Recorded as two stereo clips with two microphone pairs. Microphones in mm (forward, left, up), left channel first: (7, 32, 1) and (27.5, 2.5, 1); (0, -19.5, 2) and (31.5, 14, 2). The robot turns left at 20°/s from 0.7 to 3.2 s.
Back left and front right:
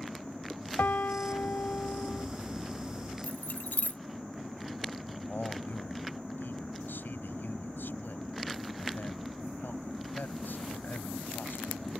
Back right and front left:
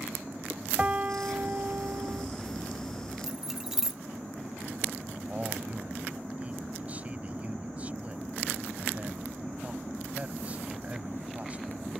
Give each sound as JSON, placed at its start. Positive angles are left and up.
{"t": 0.8, "sound": "a piano", "azimuth_deg": 110}
{"t": 3.2, "sound": "keys jangling", "azimuth_deg": 130}
{"t": 5.3, "sound": "a man speaking", "azimuth_deg": 110}